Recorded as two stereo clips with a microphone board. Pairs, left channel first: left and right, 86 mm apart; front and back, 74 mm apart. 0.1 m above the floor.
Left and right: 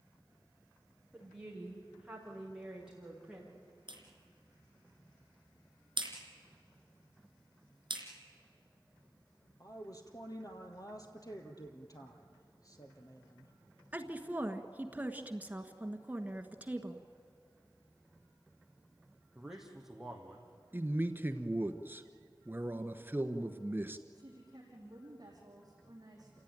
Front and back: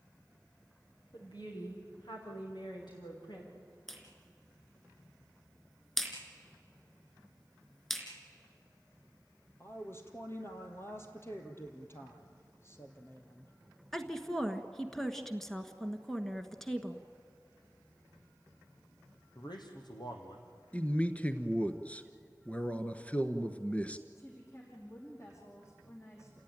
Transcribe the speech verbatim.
But Beauty, happily married to her prince, I was twenty-nine last potato digging time, said the man. As before, he perched himself on the corner of the table. The race was a long one. In Meeting Woods, whereon a film of mist. To be kept in wooden vessels or nice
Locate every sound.
1.1 s a woman speaking: 10° right, 8 m; by 3.5 s 5° right, 9 m
3.9 s a clap: 85° right, 3 m
9.6 s a woman speaking: 50° left, 3 m
13.9 s a woman speaking: 75° right, 1.4 m
19.4 s a man speaking: 5° right, 4 m
20.7 s a man speaking: 50° right, 1.3 m
24.1 s a woman speaking: 50° right, 5 m